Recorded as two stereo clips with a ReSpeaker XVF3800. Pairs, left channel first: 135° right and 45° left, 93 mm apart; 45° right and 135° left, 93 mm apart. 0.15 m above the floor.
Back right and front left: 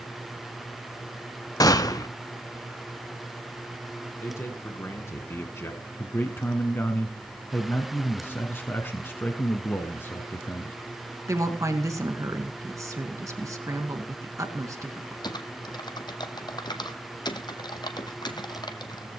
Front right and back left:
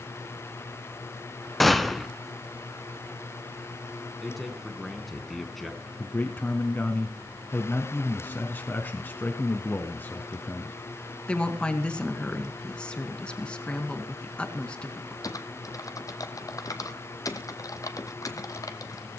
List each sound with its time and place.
1.6 s a gunshot: 135° right, 0.8 m
4.2 s a man speaking: 130° right, 1.6 m
6.0 s a man speaking: 90° right, 1.2 m
11.3 s a woman speaking: 25° left, 1.9 m
15.2 s typing on a keyboard: 95° right, 1.1 m